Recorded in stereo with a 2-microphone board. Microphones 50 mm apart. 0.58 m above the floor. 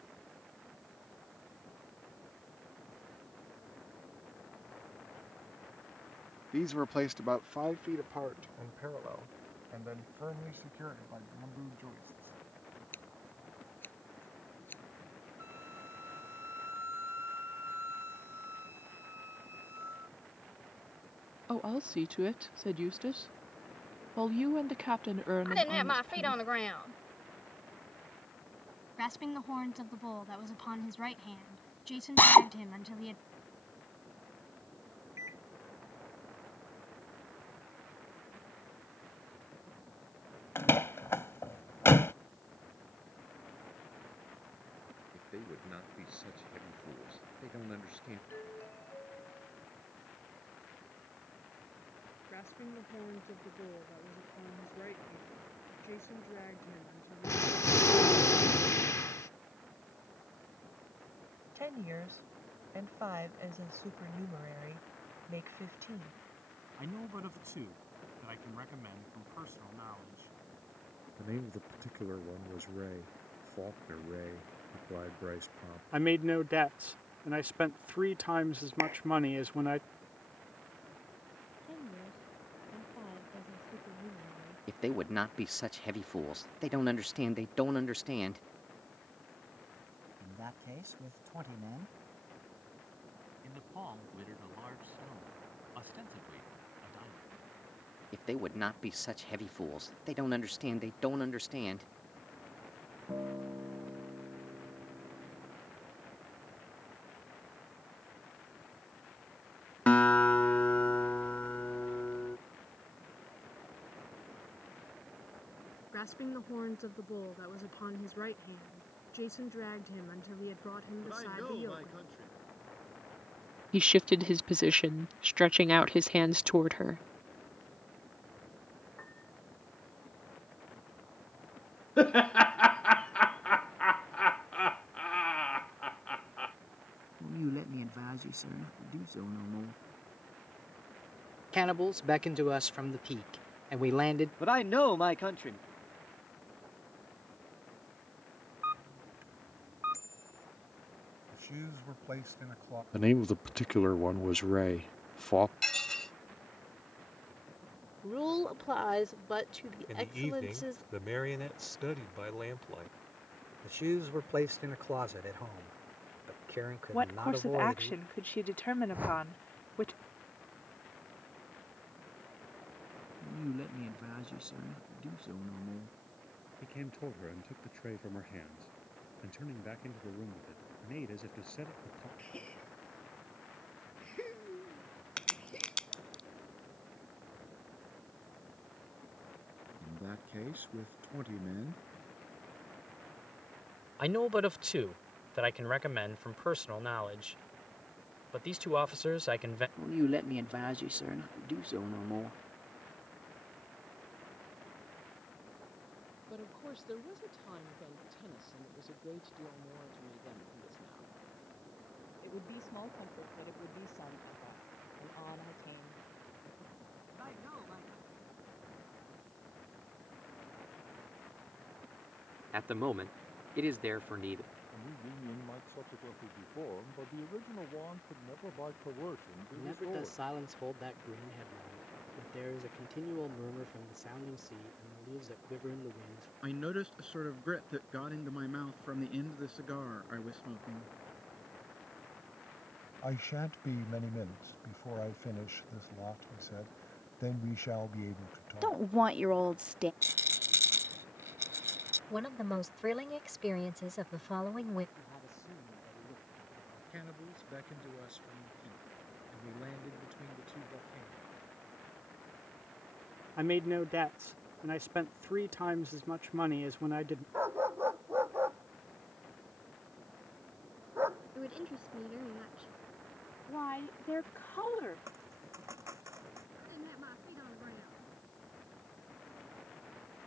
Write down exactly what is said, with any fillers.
These were placed about five feet apart and parallel, and then firmly secured by bamboo joists. "Oh, I'll see to it," said Eustace. "While you and the captain earn an honest penny." I didn't have my feet on the ground. Grasping the horns of the bull that was upon his right hand, Jason dragged him until he had... If they would not be such heavy fools, they don't understand. Grasping the horns of the bull that was upon his right hand, Jason dragged him until he... Ten years, and five as a supernumerary, make fifteen. I know but of two that I can recommend from personal knowledge. The name of the particular one was Ray. Faulkner Ray, replied Bryce promptly. I made no debts, and I spent three times as much money as when I... Ten years, and five as a supernumerary. If they would not be such heavy fools, they don't understand, they don't understand. In that case, with twenty men. In the palm glittered a large stone, ostensibly a diamond. If they would not be such heavy fools, they don't understand, they don't understand. Grasping the horns of the bull that was upon his right hand, Jason dragged him until he had brought him beside the yoke. He shifted his position, stretching out his hands toward her. Will you let me advise you, sir, not to do so no more? Cannibals beckoned to us from the peak, and we landed. But I know my countrymen. Shoes were placed in a cloth. The name of the particular one was Ray. Falk. Rule applies but to the in excellences... the evening, the marionette studied by lamplight. The shoes were placed in a closet at home, but Karen could what not course avoid of action it. Could she determine upon? Which... Will you let me advise you, sir, not to do so no more? He came toward her and took the tray from her hands, and turning back into the room with it, made as if to set it upon... In that case, with twenty men... I know but of two that I can recommend from personal knowledge. But these two officers I can... Will you let me advise you, sir, not to do so no more? But of course, there was a time when Tennyson was a great deal more to me than he is now. It would be small comfort, but it would be some, I thought. And on I came. But I know my country. At the moment, it is there for neither. A new union might subsequently be formed, but the original one could never by coercion be Never restored. Does silence hold that grim headland. But there is a continual murmur from the sounding sea and the leaves that quiver in the wind. I noticed a sort of grit that got into my mouth from the end of the cigar I was smoking. I shan't be many minutes before I finish this lot, he said. Then we shall be able to talk. Don't want your old stick. One of the most thrilling experiences of the following week. You had assumed a look of the cannibals beckoned to us from the peak, and we landed between the two volcanoes. I made no debts, and I spent three times as much money as when I did. It would interest me very much. Why, their color. I didn't have my feet on the ground.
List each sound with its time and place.
6.5 s a man speaking: 15° left (ahead or behind); by 12.4 s 45° right (ahead or behind)
12.9 s scissors: 45° left (ahead or behind)
15.4 s a flute: 50° right (ahead or behind)
21.5 s a woman speaking: 25° right (ahead or behind)
25.4 s a woman speaking: 15° left (ahead or behind)
29.0 s a woman speaking: centre (ahead or behind)
32.2 s a drill: 40° left (ahead or behind)
35.2 s a microwave: 80° right
40.5 s a door slam: 55° left (ahead or behind)
45.1 s a man speaking: 20° right (ahead or behind)
48.3 s a doorbell: 45° left (ahead or behind)
52.3 s a woman speaking: 60° left (ahead or behind)
57.2 s an explosion: 75° left (ahead or behind)
61.5 s a woman speaking: 65° right (ahead or behind)
66.8 s a man speaking: 60° right (ahead or behind)
71.2 s a man speaking: 75° right (ahead or behind)
75.9 s a man speaking: 30° right (ahead or behind)
78.8 s a clap: 65° right (ahead or behind)
81.6 s a woman speaking: 10° right (ahead or behind)
84.7 s a man speaking: 5° right (ahead or behind)
90.2 s a man speaking: 65° right (ahead or behind)
93.4 s a man speaking: 35° right (ahead or behind)
98.1 s a man speaking: centre (ahead or behind)
103.1 s a guitar: 85° right
109.9 s a guitar: 30° left (ahead or behind)
115.9 s a woman speaking: 75° left (ahead or behind)
121.0 s a man speaking: 5° right (ahead or behind)
123.7 s a woman speaking: 20° right (ahead or behind)
129.0 s a piano: 25° left (ahead or behind)
132.0 s laughter: 20° left (ahead or behind)
137.2 s a man speaking: 80° right
141.5 s a man speaking: 20° right (ahead or behind)
144.4 s a man speaking: 30° left (ahead or behind)
148.6 s a camera shutter: 55° right (ahead or behind)
149.9 s a bicycle bell: 90° left
151.3 s a man speaking: 75° right (ahead or behind)
152.9 s a man speaking: 10° left (ahead or behind)
155.6 s dishes clattering: 10° left (ahead or behind)
158.0 s a woman speaking: 10° right (ahead or behind)
159.9 s a man speaking: centre (ahead or behind)
163.6 s a man speaking: 65° right (ahead or behind)
166.9 s a woman speaking: 35° left (ahead or behind)
168.9 s a whoosh: 35° right (ahead or behind)
173.2 s a man speaking: 20° right (ahead or behind)
176.6 s a man speaking: 20° left (ahead or behind)
182.2 s a gasp: 20° left (ahead or behind)
185.2 s a crack: 20° left (ahead or behind)
189.8 s a man speaking: 40° right (ahead or behind)
194.0 s a man speaking: 15° right (ahead or behind)
199.8 s a man speaking: 25° right (ahead or behind)
206.3 s a woman speaking: 5° right (ahead or behind)
212.2 s a woman speaking: 85° left
217.1 s a man speaking: 35° right (ahead or behind)
222.5 s a man speaking: 40° right (ahead or behind)
224.7 s a man speaking: 55° left (ahead or behind)
229.5 s a man speaking: 10° right (ahead or behind)
236.4 s a man speaking: 15° right (ahead or behind)
243.0 s a man speaking: 75° left (ahead or behind)
248.6 s a woman speaking: 25° right (ahead or behind)
250.0 s a rattle: 65° right (ahead or behind)
252.1 s a woman speaking: centre (ahead or behind)
255.0 s a man speaking: 80° left
256.9 s a man speaking: 20° right (ahead or behind)
263.4 s a man speaking: 55° right (ahead or behind)
267.3 s a dog barking: 50° right (ahead or behind)
271.4 s a woman speaking: 20° right (ahead or behind)
273.5 s a woman speaking: 45° left (ahead or behind)
275.1 s a dropped coin: 80° right
276.6 s a woman speaking: 80° right